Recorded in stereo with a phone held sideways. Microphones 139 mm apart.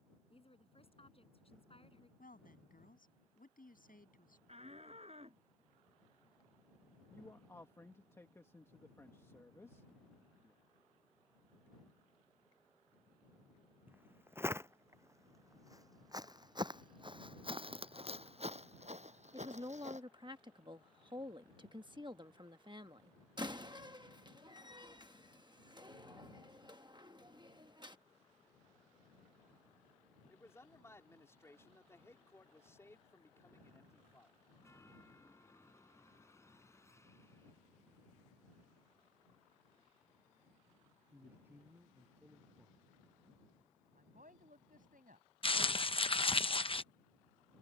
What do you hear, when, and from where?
0.3 s a woman speaking: 45° left (ahead or behind)
2.2 s a woman speaking: 85° left
4.5 s a shout: 50° right (ahead or behind)
7.1 s a man speaking: 20° left (ahead or behind)
13.9 s footsteps: 15° right (ahead or behind); by 20.0 s 60° right (ahead or behind)
19.3 s a woman speaking: 35° right (ahead or behind)
23.4 s a door slam: 35° right (ahead or behind)
30.3 s a man speaking: 20° left (ahead or behind)
34.6 s a chime: 20° left (ahead or behind)
41.1 s a man speaking: 15° right (ahead or behind)
44.0 s a woman speaking: 75° right (ahead or behind)
45.4 s crumpling: 40° left (ahead or behind)